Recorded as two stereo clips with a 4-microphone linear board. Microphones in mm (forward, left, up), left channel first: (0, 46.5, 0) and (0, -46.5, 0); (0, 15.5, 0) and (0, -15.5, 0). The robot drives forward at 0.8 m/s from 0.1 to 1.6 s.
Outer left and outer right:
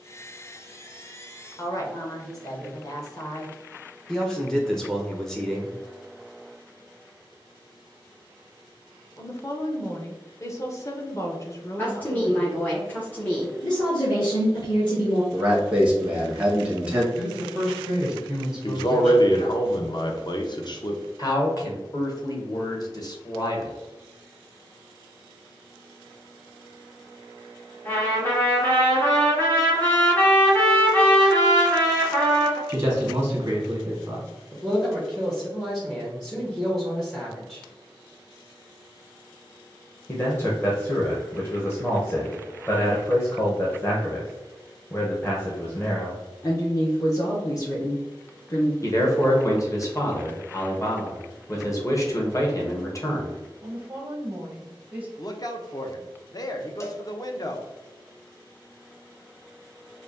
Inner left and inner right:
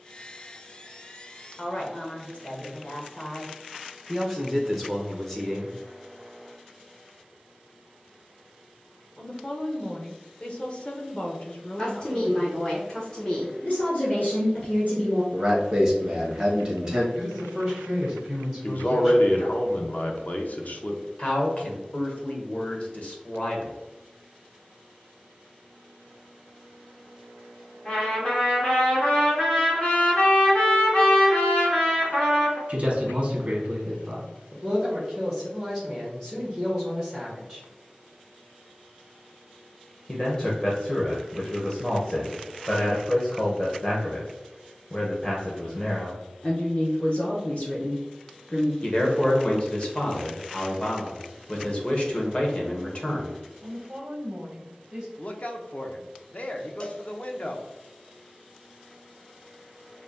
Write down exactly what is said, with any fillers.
All right, Mama, he's got to get the last five. He often did this while he was eating. On the following morning, they saw seven barges rowing. Trust to me, my boy, trust to me. This observation appeared to be more... The rat-faced man hadn't intended... It's the first phase of human civilization. He's already at home in my place. It's slipped. How can earthly words describe it? She jested most agreeably, they thought. A blow that would kill a civilized man soon heals on a savage. He then took Bethsura, which was a small city, but at a place called Beth-Zaccharis, where the passage was narrow. Underneath was always written, from... He therefore acquainted his father, Ali Baba, with his wish to invite him in return. On the following morning, they... Look out for him. There, he goes through the window.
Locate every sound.
1.6 s a woman speaking: 40° left (ahead or behind), 1.0 m
4.1 s a man speaking: 5° left (ahead or behind), 0.6 m
9.2 s a woman speaking: 35° left (ahead or behind), 0.7 m
11.8 s a woman speaking: 20° left (ahead or behind), 0.8 m
13.6 s a woman speaking: 55° left (ahead or behind), 1.2 m
15.3 s a man speaking: 15° right (ahead or behind), 1.2 m
17.1 s a man speaking: 10° right (ahead or behind), 1.9 m
18.6 s a man speaking: 50° left (ahead or behind), 0.6 m
21.2 s a man speaking: 45° left (ahead or behind), 1.0 m
27.9 s a trumpet: 20° left (ahead or behind), 1.4 m
32.7 s a man speaking: 30° right (ahead or behind), 1.1 m
34.5 s a man speaking: 5° left (ahead or behind), 1.0 m
40.1 s a man speaking: 25° left (ahead or behind), 0.7 m
46.4 s a woman speaking: 35° left (ahead or behind), 0.7 m
48.8 s a man speaking: 35° left (ahead or behind), 0.9 m
53.6 s a woman speaking: 15° right (ahead or behind), 1.0 m
55.2 s a man speaking: 45° left (ahead or behind), 0.5 m
56.8 s a cowbell: 30° left (ahead or behind), 0.6 m